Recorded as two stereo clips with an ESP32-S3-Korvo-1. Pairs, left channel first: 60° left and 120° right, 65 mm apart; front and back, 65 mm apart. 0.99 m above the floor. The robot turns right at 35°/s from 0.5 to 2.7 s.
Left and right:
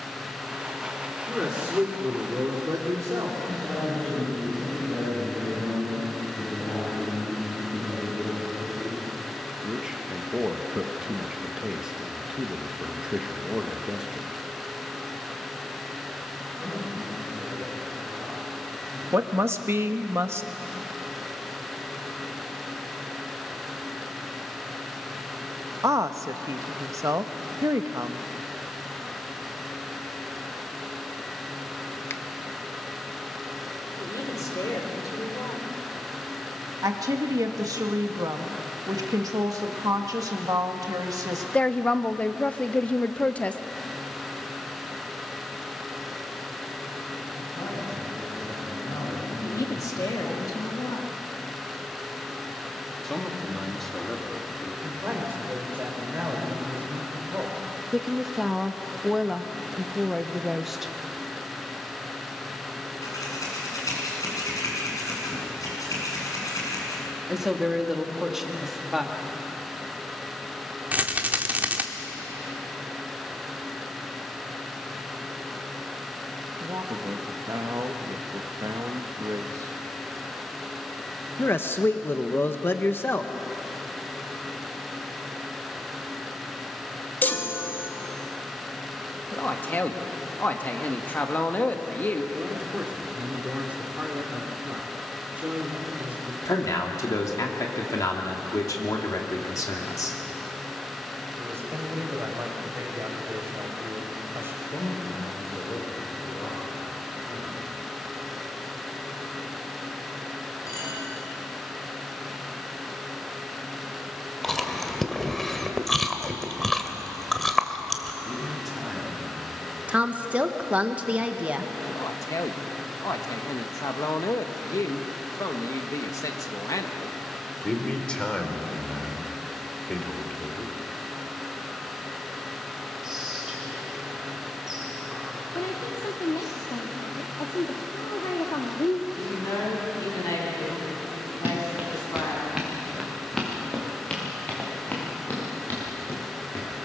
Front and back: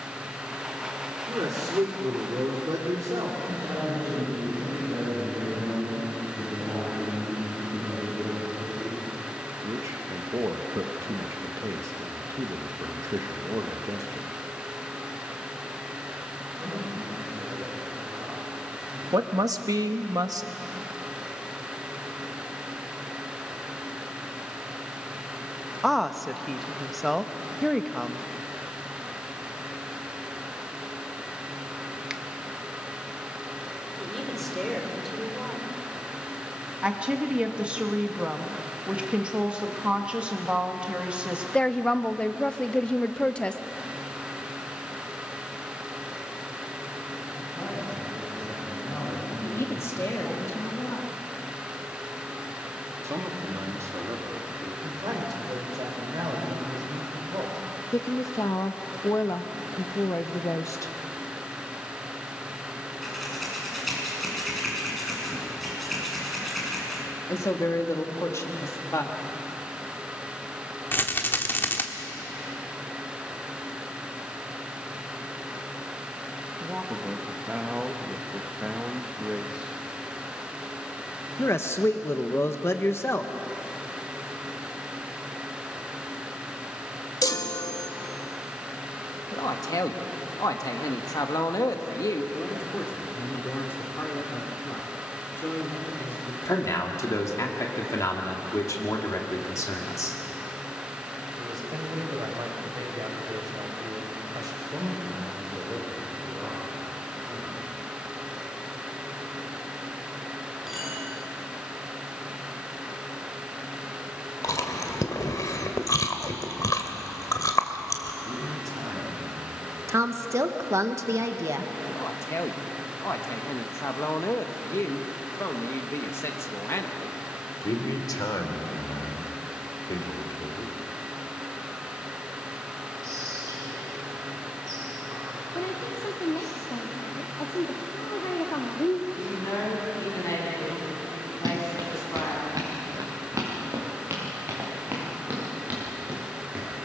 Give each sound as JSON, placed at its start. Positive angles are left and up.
{"t": 1.3, "sound": "a man speaking", "azimuth_deg": 145, "distance_m": 2.5}
{"t": 3.5, "sound": "a man speaking", "azimuth_deg": 125, "distance_m": 9.5}
{"t": 9.6, "sound": "a man speaking", "azimuth_deg": 165, "distance_m": 1.3}
{"t": 16.6, "sound": "a man speaking", "azimuth_deg": 130, "distance_m": 8.5}
{"t": 19.1, "sound": "a woman speaking", "azimuth_deg": -170, "distance_m": 1.1}
{"t": 25.8, "sound": "a woman speaking", "azimuth_deg": -90, "distance_m": 0.9}
{"t": 32.1, "sound": "a finger snap", "azimuth_deg": 105, "distance_m": 0.9}
{"t": 34.0, "sound": "a woman speaking", "azimuth_deg": 85, "distance_m": 3.0}
{"t": 36.8, "sound": "a woman speaking", "azimuth_deg": -110, "distance_m": 1.5}
{"t": 41.5, "sound": "a woman speaking", "azimuth_deg": 40, "distance_m": 0.6}
{"t": 47.3, "sound": "a man speaking", "azimuth_deg": 70, "distance_m": 8.5}
{"t": 49.4, "sound": "a woman speaking", "azimuth_deg": 40, "distance_m": 2.0}
{"t": 53.0, "sound": "a man speaking", "azimuth_deg": 145, "distance_m": 2.5}
{"t": 54.8, "sound": "a man speaking", "azimuth_deg": 175, "distance_m": 4.0}
{"t": 57.9, "sound": "a woman speaking", "azimuth_deg": -35, "distance_m": 0.8}
{"t": 63.0, "sound": "scissors", "azimuth_deg": 90, "distance_m": 7.0}
{"t": 67.3, "sound": "a woman speaking", "azimuth_deg": -35, "distance_m": 1.9}
{"t": 70.9, "sound": "a rattle", "azimuth_deg": -55, "distance_m": 1.4}
{"t": 76.6, "sound": "a man speaking", "azimuth_deg": -105, "distance_m": 1.3}
{"t": 81.4, "sound": "a man speaking", "azimuth_deg": 20, "distance_m": 1.1}
{"t": 87.2, "sound": "a chime", "azimuth_deg": 0, "distance_m": 1.3}
{"t": 89.3, "sound": "a man speaking", "azimuth_deg": 0, "distance_m": 1.6}
{"t": 92.3, "sound": "a man speaking", "azimuth_deg": -55, "distance_m": 2.0}
{"t": 96.5, "sound": "a man speaking", "azimuth_deg": 35, "distance_m": 2.5}
{"t": 101.4, "sound": "a man speaking", "azimuth_deg": -170, "distance_m": 5.0}
{"t": 104.7, "sound": "a man speaking", "azimuth_deg": 100, "distance_m": 3.5}
{"t": 110.7, "sound": "a clink", "azimuth_deg": 95, "distance_m": 7.0}
{"t": 114.4, "sound": "chewing", "azimuth_deg": -25, "distance_m": 1.7}
{"t": 118.2, "sound": "a man speaking", "azimuth_deg": 155, "distance_m": 6.0}
{"t": 119.9, "sound": "a woman speaking", "azimuth_deg": 180, "distance_m": 1.1}
{"t": 121.9, "sound": "a man speaking", "azimuth_deg": 40, "distance_m": 1.3}
{"t": 127.6, "sound": "a man speaking", "azimuth_deg": -15, "distance_m": 2.5}
{"t": 133.0, "sound": "whispering", "azimuth_deg": 160, "distance_m": 2.5}
{"t": 135.6, "sound": "a woman speaking", "azimuth_deg": 35, "distance_m": 1.5}
{"t": 139.2, "sound": "a woman speaking", "azimuth_deg": 40, "distance_m": 9.5}
{"t": 141.4, "sound": "running footsteps", "azimuth_deg": 175, "distance_m": 5.5}